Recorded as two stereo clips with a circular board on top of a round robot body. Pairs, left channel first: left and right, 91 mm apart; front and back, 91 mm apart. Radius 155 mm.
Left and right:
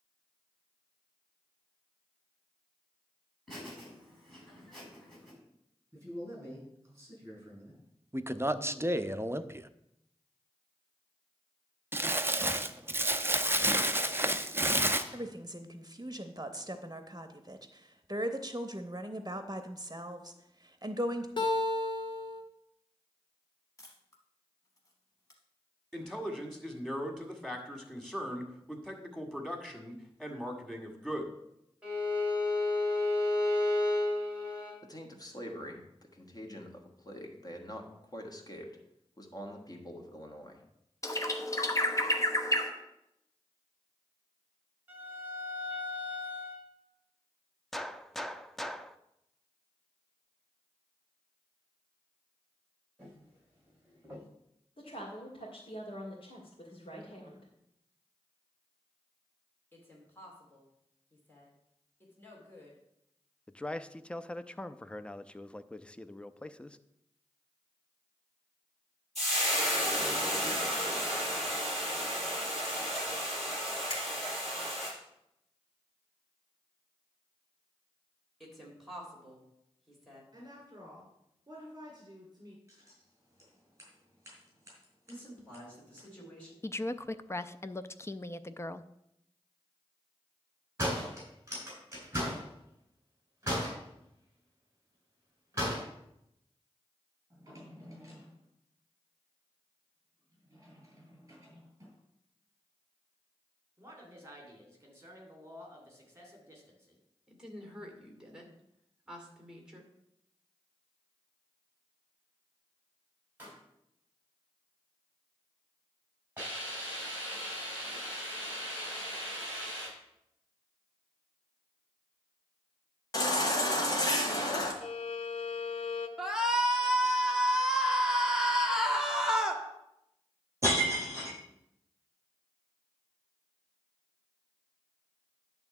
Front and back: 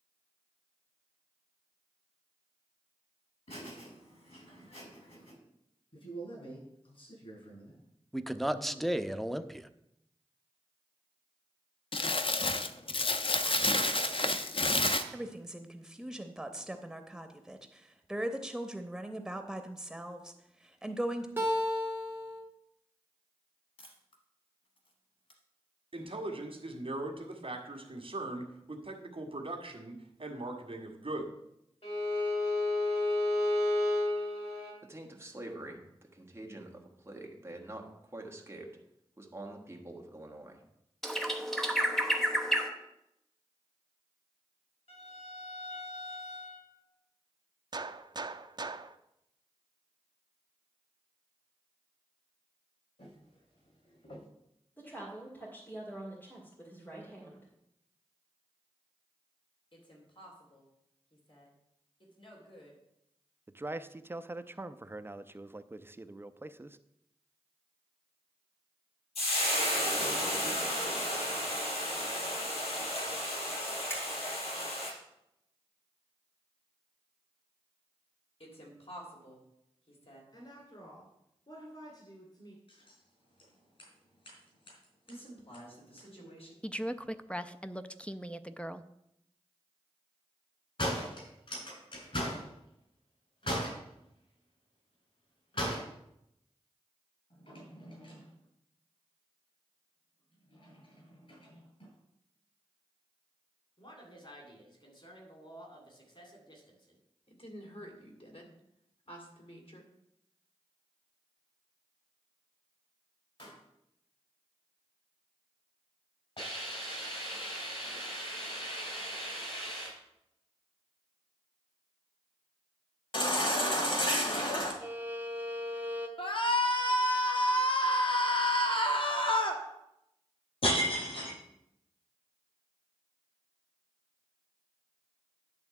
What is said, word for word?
We could not stay at Olympia. Everything's in confusion, thought Stepan Arkadyevitch. There are the children running about by themselves and going to... Intelligence is narrowed to the factors concerned with technical production and marketing of goods. The taint of slavery, the contagion of a plague they had not quite escaped, was on the people of Illinois. The traveler touched the other on the chest with his right hand. It's impossible, he said. It's no good. The driest details had a charm for her now that she was likely to see the real places. It's impossible, he said. And after all, what have I to do with me? This implies that the situation... He drew a quick breath and looked keenly at the girl. One of his ideas concerning the law of the successive distances. It didn't hurt you, did it? Asked the major.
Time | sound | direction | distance
3.5 | laughter | 5° left | 6 m
5.9 | a man speaking | 20° right | 6 m
8.1 | a man speaking | 85° right | 0.7 m
11.9 | crumpling | 25° right | 0.6 m
15.1 | a woman speaking | 95° right | 0.9 m
21.4 | a guitar | 115° left | 1.7 m
23.8 | a camera shutter | 35° left | 0.7 m
25.9 | a man speaking | 175° left | 1.9 m
31.8 | a violin | 10° right | 3.5 m
34.8 | a man speaking | 125° left | 1.8 m
41.0 | a bird | 85° left | 1.3 m
44.9 | a violin | 15° right | 1.7 m
47.7 | a gunshot | 175° left | 0.7 m
53.0 | footsteps | 10° right | 5 m
54.8 | a woman speaking | 70° left | 2 m
59.7 | a woman speaking | 25° left | 3 m
63.5 | a man speaking | 155° left | 0.6 m
69.2 | frying | 5° left | 4.5 m
73.9 | a finger snap | 65° left | 2.5 m
78.4 | a woman speaking | straight ahead | 3 m
80.3 | a woman speaking | 35° right | 2.5 m
82.7 | scissors | 25° right | 4 m
85.1 | a man speaking | 10° left | 4 m
86.6 | a woman speaking | 65° left | 0.6 m
90.8 | a door slam | 25° right | 3.5 m
97.3 | a drawer | 30° right | 3.5 m
103.8 | a man speaking | 30° right | 3 m
107.3 | a woman speaking | 10° right | 2.5 m
113.4 | a pop | 20° right | 3 m
116.4 | a hiss | 20° right | 4 m
123.1 | a baby crying | 40° left | 1.4 m
124.8 | a violin | 110° left | 0.9 m
126.2 | a shout | 5° right | 1.6 m
130.6 | breaking glass | 25° right | 6 m